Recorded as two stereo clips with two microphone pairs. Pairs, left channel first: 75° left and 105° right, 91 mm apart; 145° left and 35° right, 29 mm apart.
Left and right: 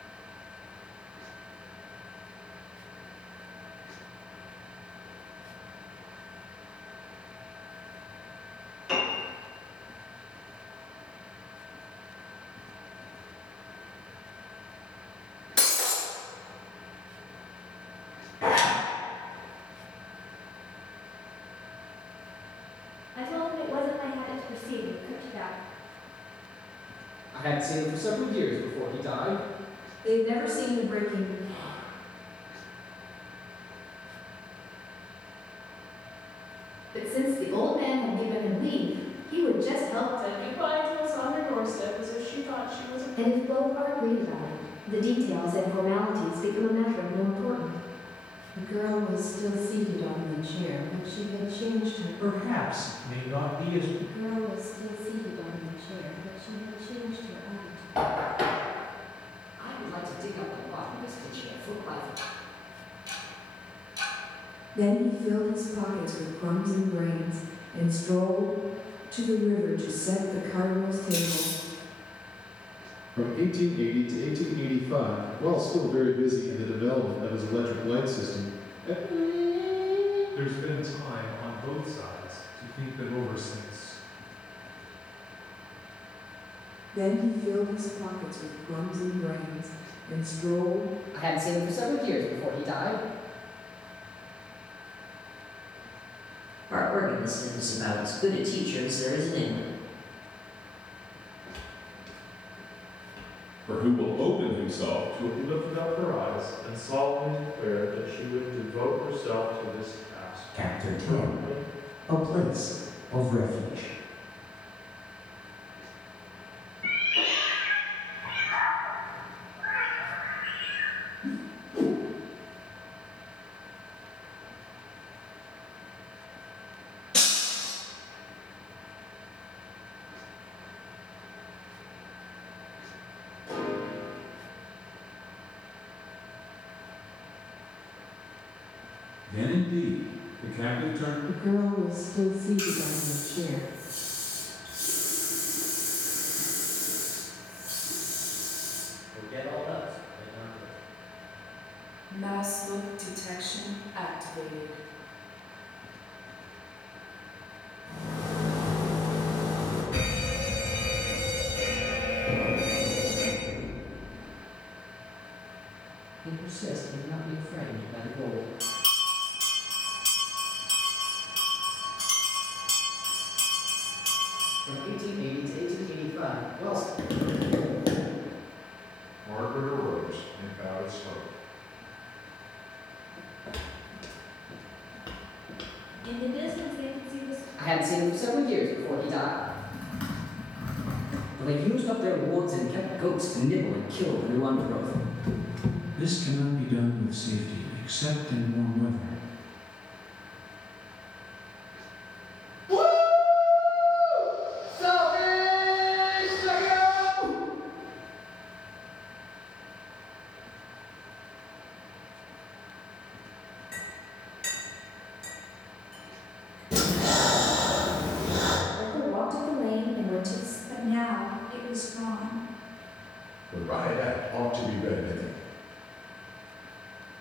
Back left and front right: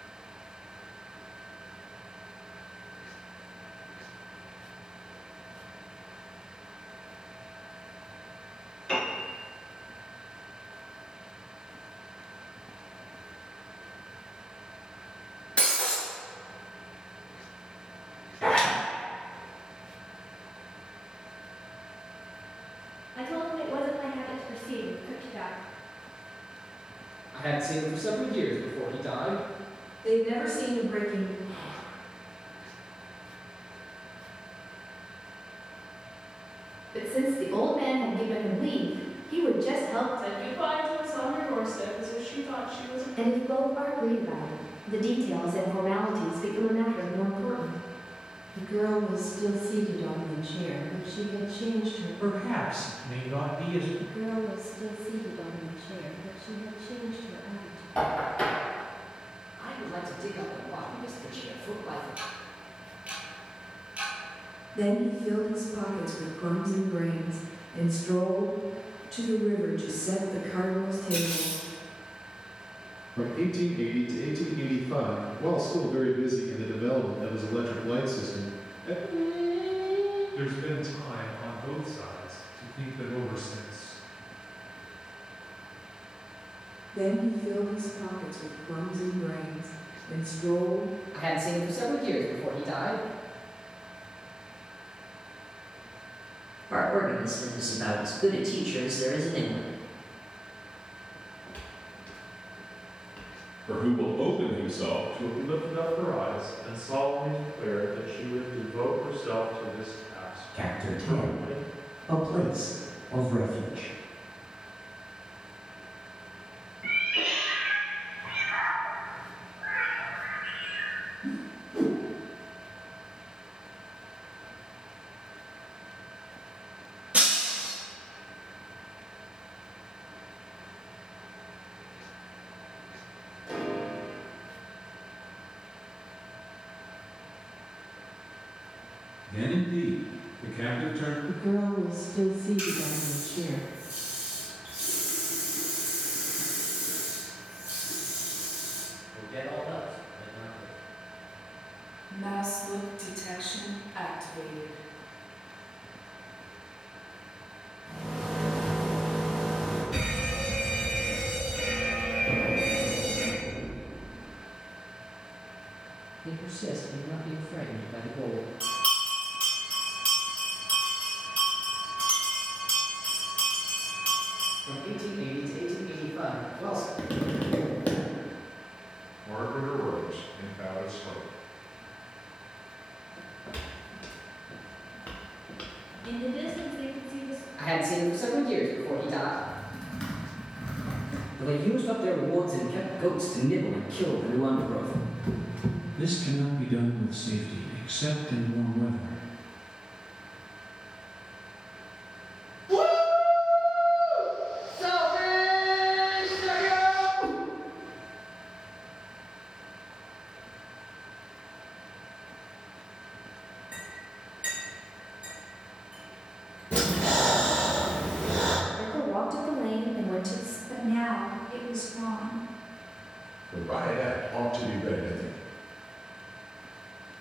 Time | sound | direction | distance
8.9 | a piano | 170° left | 1.6 m
15.6 | breaking glass | 150° left | 1.2 m
18.4 | a zipper | 110° left | 1.4 m
23.1 | a woman speaking | 130° left | 1.7 m
27.3 | a man speaking | 50° right | 1.8 m
30.0 | a woman speaking | 155° right | 1.5 m
31.4 | whispering | 160° left | 1.4 m
36.9 | a woman speaking | 75° left | 1.3 m
40.2 | a woman speaking | 25° left | 1.9 m
43.2 | a woman speaking | 60° left | 1.2 m
48.5 | a woman speaking | 95° right | 1.2 m
52.2 | a man speaking | 175° right | 1.7 m
54.0 | a woman speaking | 140° right | 1.6 m
58.0 | knocking | 175° left | 1.5 m
59.6 | a man speaking | 75° left | 1.4 m
62.2 | ticking | 70° right | 0.5 m
64.8 | a woman speaking | 135° right | 1.2 m
71.1 | cutlery clinking | 165° left | 1.5 m
73.2 | a man speaking | straight behind | 1.2 m
79.0 | singing | 5° right | 1.2 m
80.3 | a man speaking | 120° left | 1.1 m
86.9 | a woman speaking | 170° left | 1.9 m
91.1 | a man speaking | 165° left | 1.6 m
96.7 | a man speaking | 80° right | 1.1 m
101.2 | footsteps | 125° left | 1.1 m
103.7 | a man speaking | 70° right | 1.5 m
105.4 | a man speaking | 15° right | 1.6 m
110.5 | a man speaking | 25° right | 2.0 m
116.8 | a cat meowing | straight ahead | 1.2 m
121.2 | a whoosh | 5° left | 0.8 m
127.1 | breaking glass | 5° right | 0.9 m
133.5 | a piano | 30° left | 1.4 m
139.3 | a man speaking | 140° left | 1.3 m
141.3 | a woman speaking | 170° left | 1.4 m
142.6 | a running tap | 35° right | 1.6 m
149.1 | a man speaking | 150° left | 1.9 m
152.1 | a woman speaking | 90° left | 1.3 m
157.8 | a rattle | 35° left | 1.3 m
159.9 | an alarm | 50° left | 1.3 m
162.3 | an explosion | 30° right | 2.0 m
166.2 | a man speaking | 140° right | 1.6 m
168.6 | a bell | 160° left | 1.9 m
174.7 | a man speaking | 40° right | 1.3 m
177.0 | tapping | 115° left | 0.5 m
179.2 | a man speaking | 155° right | 1.6 m
183.2 | footsteps | 150° left | 1.6 m
186.0 | a woman speaking | 15° right | 1.2 m
187.6 | a man speaking | straight behind | 2.0 m
189.4 | typing on a keyboard | 130° left | 0.7 m
191.4 | a man speaking | 175° left | 1.6 m
194.6 | running footsteps | 5° left | 0.6 m
196.0 | a man speaking | 160° left | 1.3 m
202.7 | a shout | 95° left | 1.2 m
207.2 | a cat meowing | 165° left | 1.7 m
213.7 | a clink | 5° right | 1.4 m
216.7 | breathing | 170° left | 1.7 m
218.7 | a woman speaking | 140° right | 1.3 m
220.7 | a woman speaking | 140° left | 1.8 m
223.5 | a man speaking | 90° left | 1.1 m